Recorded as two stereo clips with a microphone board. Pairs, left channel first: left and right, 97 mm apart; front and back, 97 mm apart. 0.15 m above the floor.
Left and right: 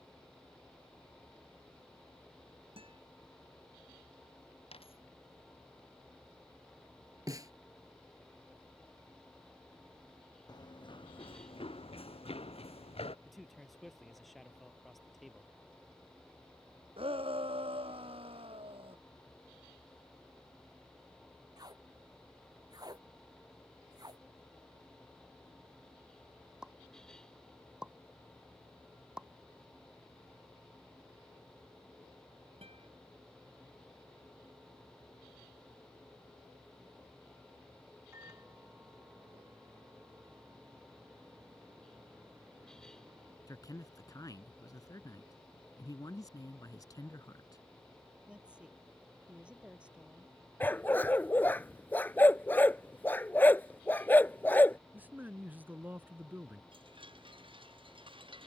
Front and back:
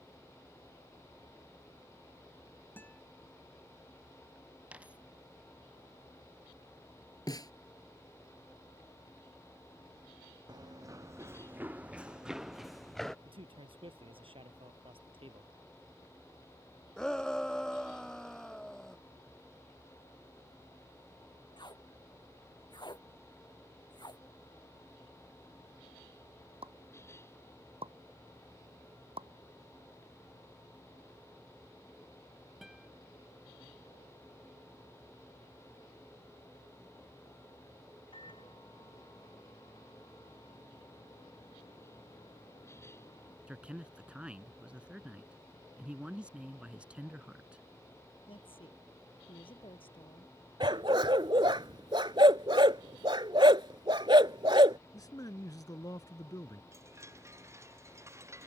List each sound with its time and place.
2.8 s a guitar: 70° right
4.7 s a dropped coin: 100° left
7.3 s a snare drum: 40° right
10.5 s running footsteps: 135° left; by 13.2 s 85° left
13.2 s a man speaking: straight behind
17.0 s a shout: 85° right
21.6 s tape being pulled: 40° right
26.6 s a pop: 170° right
32.6 s a guitar: 95° right
38.1 s a microwave: 25° right
43.5 s a man speaking: 110° left
48.3 s a woman speaking: 10° right
50.6 s a dog barking: 155° left
54.9 s a man speaking: 25° right
56.7 s a chime: 120° right